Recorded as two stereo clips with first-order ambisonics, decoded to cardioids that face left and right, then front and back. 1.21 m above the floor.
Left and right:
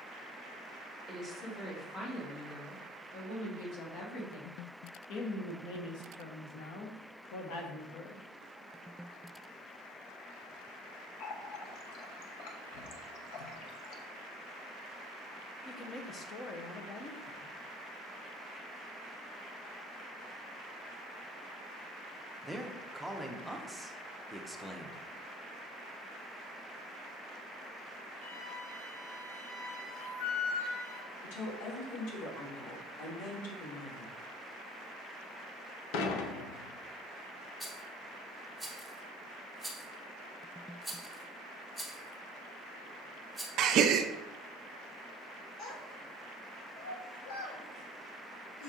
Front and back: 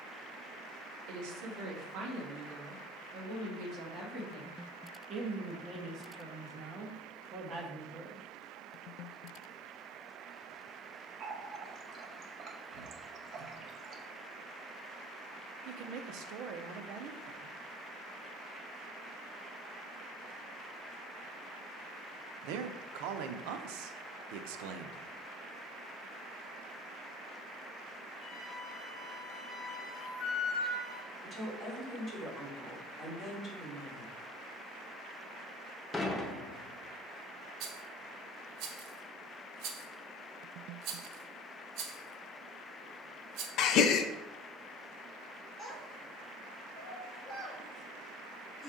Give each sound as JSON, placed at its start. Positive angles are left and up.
{"t": 1.1, "sound": "a woman speaking", "azimuth_deg": 170, "distance_m": 1.6}
{"t": 5.1, "sound": "a woman speaking", "azimuth_deg": 120, "distance_m": 1.2}
{"t": 11.2, "sound": "a running tap", "azimuth_deg": 125, "distance_m": 0.8}
{"t": 15.7, "sound": "a woman speaking", "azimuth_deg": 150, "distance_m": 0.7}
{"t": 22.4, "sound": "a man speaking", "azimuth_deg": 180, "distance_m": 0.6}
{"t": 28.2, "sound": "a flute", "azimuth_deg": 70, "distance_m": 3.0}
{"t": 31.2, "sound": "a woman speaking", "azimuth_deg": 95, "distance_m": 3.0}
{"t": 35.9, "sound": "dishes clattering", "azimuth_deg": 80, "distance_m": 0.7}
{"t": 37.6, "sound": "a rattle", "azimuth_deg": 180, "distance_m": 0.8}
{"t": 43.6, "sound": "a gasp", "azimuth_deg": -45, "distance_m": 0.6}
{"t": 45.6, "sound": "a child speaking", "azimuth_deg": 95, "distance_m": 2.0}